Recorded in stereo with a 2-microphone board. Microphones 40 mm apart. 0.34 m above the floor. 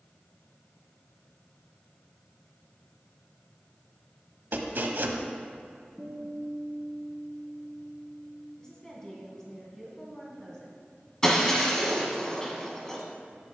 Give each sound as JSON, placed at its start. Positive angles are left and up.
{"t": 4.5, "sound": "chopping", "side_deg": -60, "distance_m": 1.1}
{"t": 6.0, "sound": "a guitar", "side_deg": 15, "distance_m": 3.5}
{"t": 8.6, "sound": "a woman speaking", "side_deg": 15, "distance_m": 3.5}
{"t": 11.2, "sound": "breaking glass", "side_deg": 15, "distance_m": 1.8}